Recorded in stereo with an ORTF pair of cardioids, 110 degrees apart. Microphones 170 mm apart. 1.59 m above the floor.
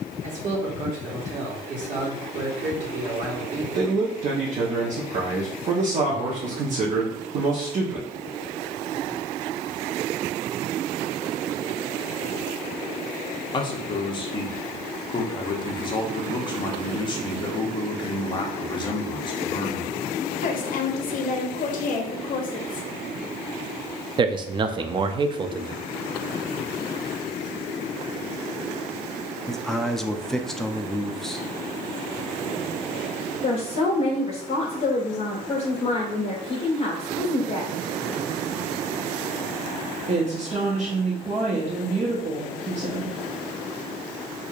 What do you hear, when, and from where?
0.2 s a man speaking: 45° right, 1.4 m
3.8 s a man speaking: 45° right, 1.0 m
13.5 s a man speaking: 25° left, 1.0 m
20.4 s a woman speaking: 55° left, 0.9 m
24.2 s a man speaking: 30° right, 0.5 m
29.5 s a man speaking: straight ahead, 0.5 m
33.4 s a woman speaking: 35° left, 1.4 m
40.1 s a woman speaking: 40° right, 1.2 m